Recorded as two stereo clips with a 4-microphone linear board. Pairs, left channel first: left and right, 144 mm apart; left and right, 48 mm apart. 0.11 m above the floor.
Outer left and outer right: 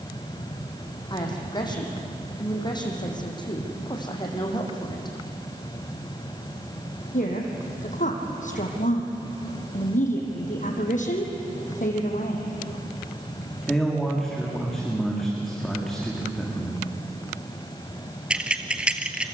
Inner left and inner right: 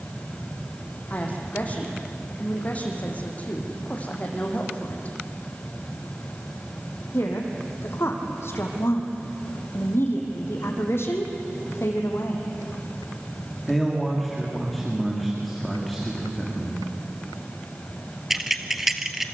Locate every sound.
1.1 s a woman speaking: 30° left (ahead or behind), 5.5 m
7.1 s a woman speaking: 55° left (ahead or behind), 5 m
13.7 s a man speaking: 5° left (ahead or behind), 7.5 m
18.3 s keys jangling: 5° right (ahead or behind), 1.6 m